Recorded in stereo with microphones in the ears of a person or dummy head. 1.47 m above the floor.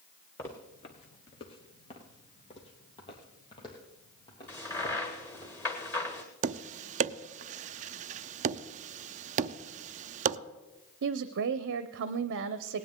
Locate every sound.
0.4 s footsteps: 20° left (ahead or behind), 1.6 m; by 5.5 s 25° left (ahead or behind), 6 m
4.5 s a crack: 20° left (ahead or behind), 1.5 m
6.4 s tapping: 45° right (ahead or behind), 0.5 m
11.0 s a woman speaking: 60° right (ahead or behind), 0.6 m